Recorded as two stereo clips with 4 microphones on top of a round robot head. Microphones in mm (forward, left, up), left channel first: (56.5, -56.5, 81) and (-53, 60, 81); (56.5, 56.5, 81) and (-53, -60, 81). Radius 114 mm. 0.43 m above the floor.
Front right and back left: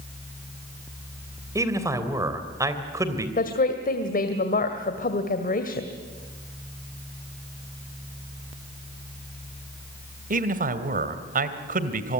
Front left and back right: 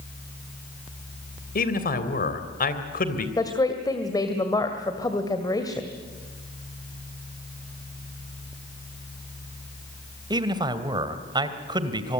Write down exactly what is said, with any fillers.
Even if I were, I couldn't be. Such great things made him a mark for public admiration. Even if I were, I couldn't be called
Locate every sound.
1.6 s a man speaking: 65° left, 3 m
3.4 s a woman speaking: 20° right, 1.9 m
10.3 s a man speaking: 165° left, 2 m